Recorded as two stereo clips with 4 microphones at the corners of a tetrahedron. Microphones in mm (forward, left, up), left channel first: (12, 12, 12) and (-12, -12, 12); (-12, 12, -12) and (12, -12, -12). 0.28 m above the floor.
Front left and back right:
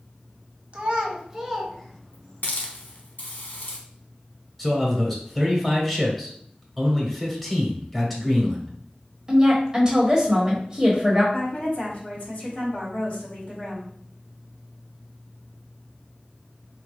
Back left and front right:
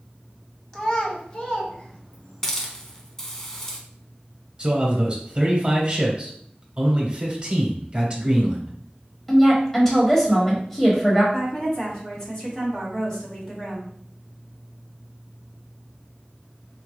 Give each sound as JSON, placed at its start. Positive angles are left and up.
{"t": 0.7, "sound": "a child speaking", "azimuth_deg": -170, "distance_m": 1.3}
{"t": 2.4, "sound": "a hiss", "azimuth_deg": 60, "distance_m": 0.8}
{"t": 4.6, "sound": "a man speaking", "azimuth_deg": -35, "distance_m": 1.1}
{"t": 9.3, "sound": "a woman speaking", "azimuth_deg": -160, "distance_m": 1.3}
{"t": 11.3, "sound": "a woman speaking", "azimuth_deg": 70, "distance_m": 2.0}